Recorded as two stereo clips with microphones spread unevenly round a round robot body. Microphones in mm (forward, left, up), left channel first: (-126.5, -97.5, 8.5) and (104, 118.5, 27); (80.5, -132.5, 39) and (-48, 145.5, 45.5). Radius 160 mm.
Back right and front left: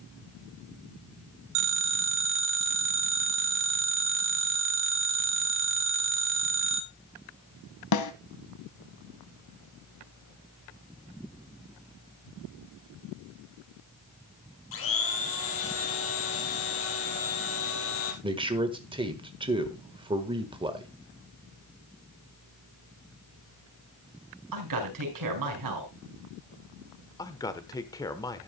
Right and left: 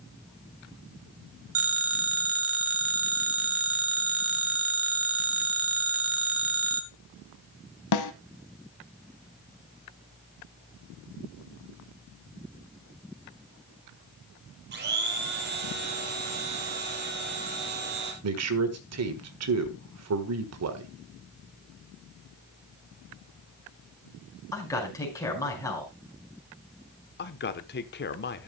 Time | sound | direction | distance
1.6 | a phone ringing | 70° left | 1.3 m
7.9 | a snare drum | 100° right | 1.0 m
14.7 | a blender | 175° left | 3 m
18.2 | a man speaking | 115° left | 1.6 m
24.5 | a man speaking | 15° left | 4.5 m
27.2 | a man speaking | 70° right | 1.1 m